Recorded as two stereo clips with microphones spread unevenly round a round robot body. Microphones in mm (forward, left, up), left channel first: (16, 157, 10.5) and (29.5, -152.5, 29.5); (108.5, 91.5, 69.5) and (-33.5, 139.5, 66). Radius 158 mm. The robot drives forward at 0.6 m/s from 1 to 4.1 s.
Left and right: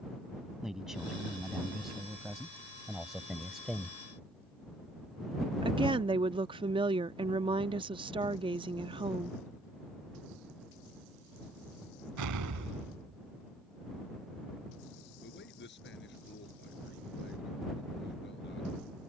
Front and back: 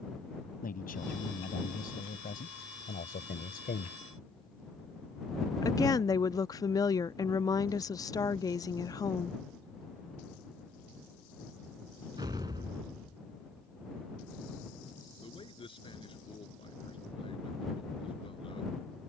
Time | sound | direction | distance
0.6 | a man speaking | straight ahead | ?
5.6 | a woman speaking | 30° right | ?
12.2 | an explosion | 120° right | ?
15.2 | a man speaking | 35° left | ?